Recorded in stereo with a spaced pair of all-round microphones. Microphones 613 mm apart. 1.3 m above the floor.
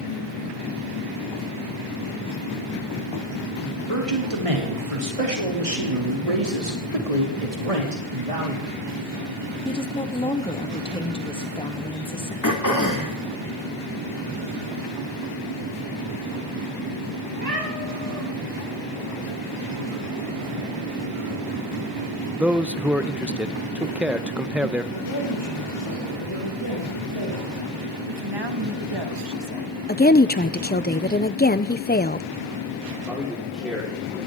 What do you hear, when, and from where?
3.6 s a man speaking: 60° right (ahead or behind), 4 m; by 8.8 s 70° right (ahead or behind), 2.5 m
9.7 s a woman speaking: 10° left (ahead or behind), 1.9 m
12.4 s throat clearing: 30° left (ahead or behind), 2.5 m
17.3 s a cat meowing: 75° right (ahead or behind), 6 m
22.4 s a man speaking: centre (ahead or behind), 0.7 m
24.9 s a woman speaking: 50° left (ahead or behind), 5.5 m
28.1 s a woman speaking: 45° right (ahead or behind), 1.7 m
29.9 s a woman speaking: 15° left (ahead or behind), 0.6 m
33.1 s a man speaking: centre (ahead or behind), 4.5 m